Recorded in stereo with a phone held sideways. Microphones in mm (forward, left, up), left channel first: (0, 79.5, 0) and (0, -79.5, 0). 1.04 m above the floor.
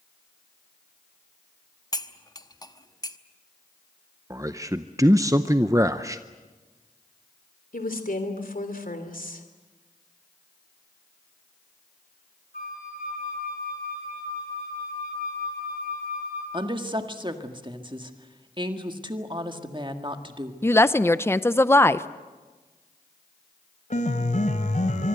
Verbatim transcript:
I should do something rash. He was standing before the furnace. Under such circumstances, Ames was too honest a man not to do. You lessen your chances of life.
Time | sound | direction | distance
1.9 | cutlery clinking | 25° left (ahead or behind) | 0.8 m
4.3 | a man speaking | 20° right (ahead or behind) | 0.6 m
7.7 | a woman speaking | 70° left (ahead or behind) | 3 m
12.5 | a flute | 70° left (ahead or behind) | 7 m
16.5 | a woman speaking | 35° right (ahead or behind) | 1.8 m
20.6 | a woman speaking | 15° left (ahead or behind) | 0.7 m
23.9 | a piano | 55° left (ahead or behind) | 2 m